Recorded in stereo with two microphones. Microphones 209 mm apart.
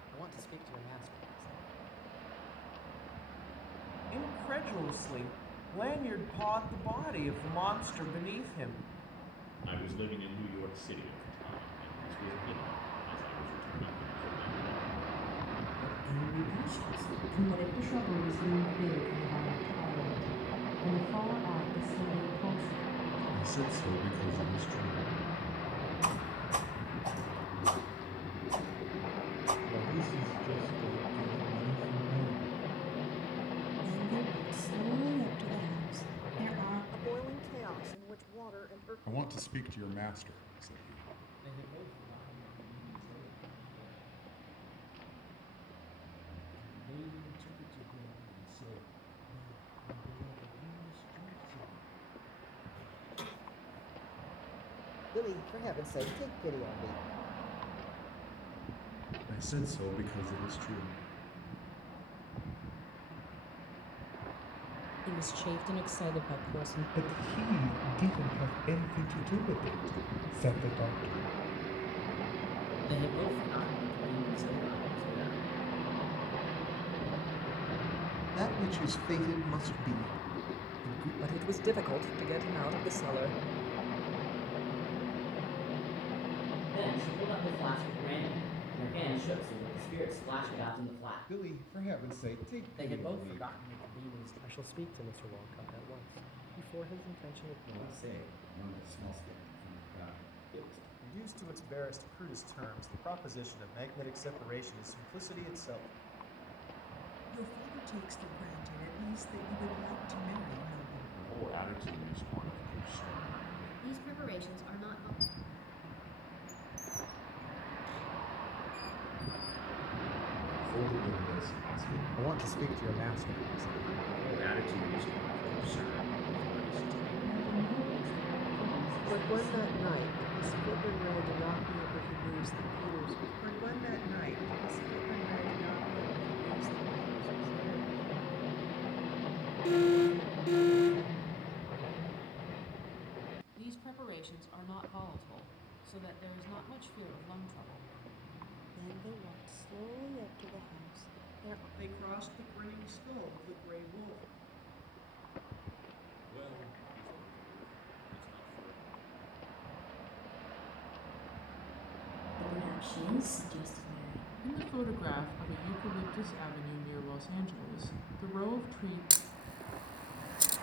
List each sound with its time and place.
0.1 s a man speaking: 20° left (ahead or behind), 1.6 m
4.1 s a woman speaking: 10° left (ahead or behind), 3 m
9.7 s a man speaking: 80° left, 7 m
15.8 s a man speaking: 70° left (ahead or behind), 9 m
17.8 s a woman speaking: centre (ahead or behind), 2.5 m
23.3 s a man speaking: 65° left (ahead or behind), 4.5 m
26.0 s a whoosh: 35° right (ahead or behind), 1.1 m
29.7 s a man speaking: 45° right (ahead or behind), 9 m
33.8 s a woman speaking: 40° right (ahead or behind), 2.5 m
36.9 s a woman speaking: 15° left (ahead or behind), 0.9 m
39.1 s a man speaking: 45° left (ahead or behind), 1.8 m
41.4 s a man speaking: 60° right (ahead or behind), 2.5 m
46.6 s a man speaking: 30° right (ahead or behind), 2.5 m
52.8 s a door slam: 80° left, 9.5 m
55.1 s a man speaking: 15° left (ahead or behind), 1.0 m
59.3 s a man speaking: 60° left (ahead or behind), 4 m
65.1 s a woman speaking: 25° left (ahead or behind), 1.2 m
67.0 s a man speaking: 35° left (ahead or behind), 1.7 m
72.9 s a man speaking: 70° left (ahead or behind), 4 m
78.3 s a man speaking: centre (ahead or behind), 2.5 m
81.2 s a man speaking: 15° right (ahead or behind), 1.0 m
86.7 s a man speaking: 50° left (ahead or behind), 6.5 m
91.3 s a man speaking: 50° left (ahead or behind), 1.5 m
92.8 s a man speaking: centre (ahead or behind), 2 m
94.4 s a man speaking: 10° left (ahead or behind), 0.9 m
97.7 s a man speaking: 65° right (ahead or behind), 7.5 m
101.0 s a man speaking: 10° left (ahead or behind), 1.9 m
107.3 s a woman speaking: 65° right (ahead or behind), 2.5 m
111.2 s a man speaking: 20° left (ahead or behind), 3 m
113.8 s a woman speaking: 65° left (ahead or behind), 4 m
115.2 s a squeak: 30° left (ahead or behind), 0.9 m
120.5 s a man speaking: 40° left (ahead or behind), 9 m
122.2 s a man speaking: 15° right (ahead or behind), 1.0 m
124.1 s a man speaking: 75° right (ahead or behind), 5.5 m
127.2 s a woman speaking: 50° right (ahead or behind), 6.5 m
129.1 s a woman speaking: 20° left (ahead or behind), 1.1 m
133.4 s a woman speaking: 55° left (ahead or behind), 2.5 m
139.7 s an alarm: 55° left (ahead or behind), 8.5 m
143.6 s a woman speaking: 25° left (ahead or behind), 2.5 m
148.8 s a woman speaking: 20° right (ahead or behind), 1.0 m
151.8 s a woman speaking: 60° right (ahead or behind), 3 m
156.3 s a man speaking: 25° right (ahead or behind), 5.5 m
162.4 s a woman speaking: 80° right, 8 m
164.4 s a woman speaking: 20° left (ahead or behind), 3.5 m
169.1 s a camera shutter: 20° right (ahead or behind), 0.8 m